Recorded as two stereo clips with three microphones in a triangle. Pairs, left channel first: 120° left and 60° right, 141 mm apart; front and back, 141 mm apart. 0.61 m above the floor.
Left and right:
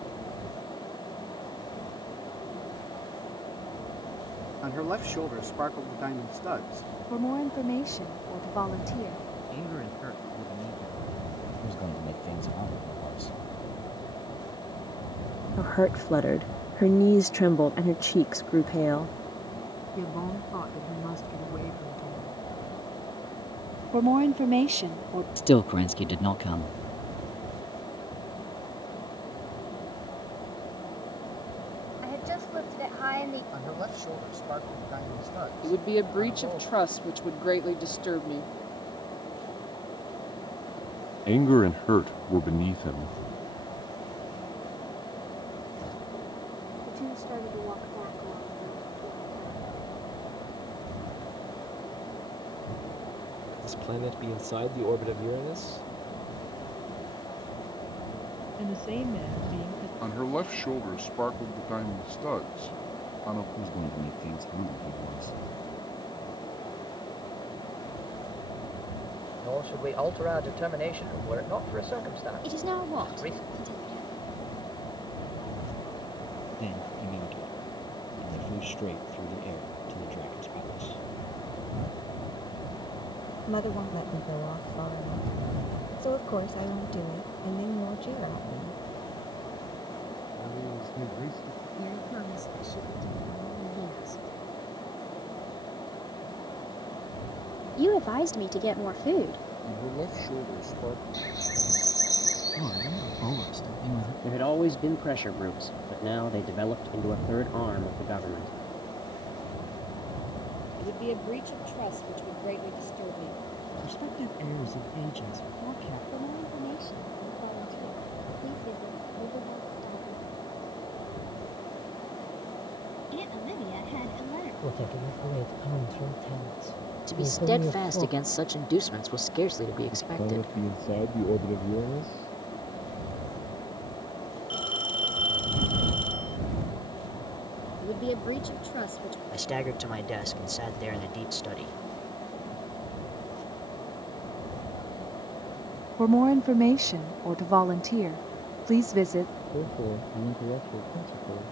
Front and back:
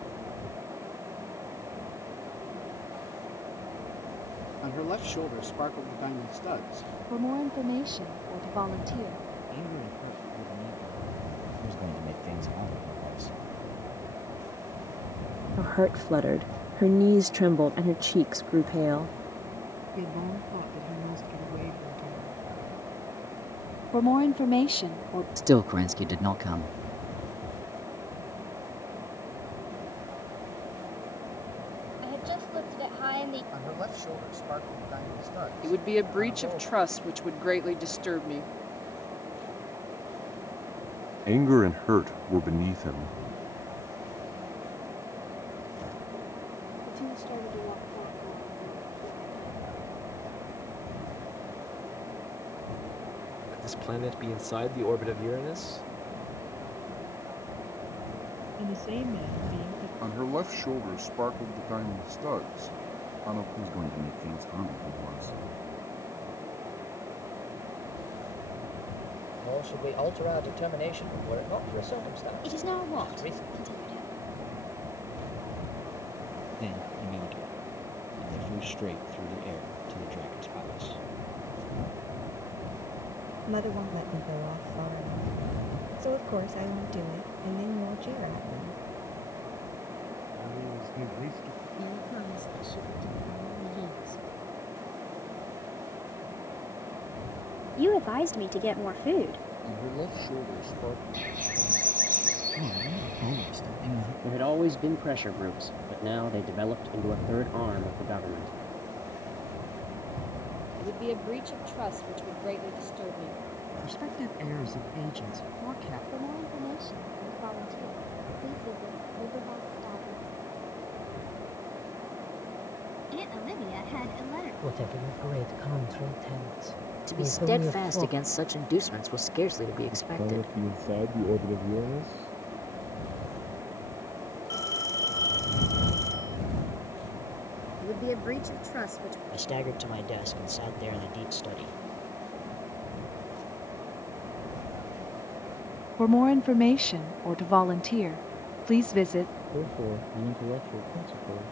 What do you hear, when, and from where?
4.6 s a man speaking: 5° left
7.1 s a woman speaking: 165° left
9.5 s a man speaking: 35° left
11.6 s a man speaking: 160° left
15.6 s a woman speaking: 155° left
19.9 s a woman speaking: 170° right
23.9 s a woman speaking: 40° right
25.4 s a man speaking: 130° left
32.0 s a woman speaking: 130° right
33.5 s a man speaking: 120° right
35.6 s a woman speaking: 85° left
41.3 s a man speaking: 130° left
46.9 s a woman speaking: straight ahead
53.5 s a man speaking: 90° right
58.6 s a woman speaking: 145° right
60.0 s a man speaking: 175° right
63.6 s a man speaking: 105° left
69.4 s a man speaking: 20° left
72.4 s a woman speaking: 25° right
76.6 s a man speaking: 85° left
83.5 s a woman speaking: 165° left
90.3 s a man speaking: straight behind
91.8 s a woman speaking: 55° left
97.8 s a woman speaking: 70° left
99.6 s a man speaking: 55° left
101.1 s a bird: 175° right
102.6 s a man speaking: 175° left
104.2 s a man speaking: 150° left
110.8 s a woman speaking: 95° left
113.8 s a woman speaking: 85° left
116.1 s a woman speaking: 115° left
123.1 s a woman speaking: 85° left
124.6 s a woman speaking: 90° left
127.1 s a man speaking: 65° left
129.8 s a man speaking: 140° left
134.5 s a phone ringing: 70° left
137.8 s a woman speaking: 70° left
139.3 s a man speaking: 30° left
146.0 s a woman speaking: 70° right
149.5 s a man speaking: 140° left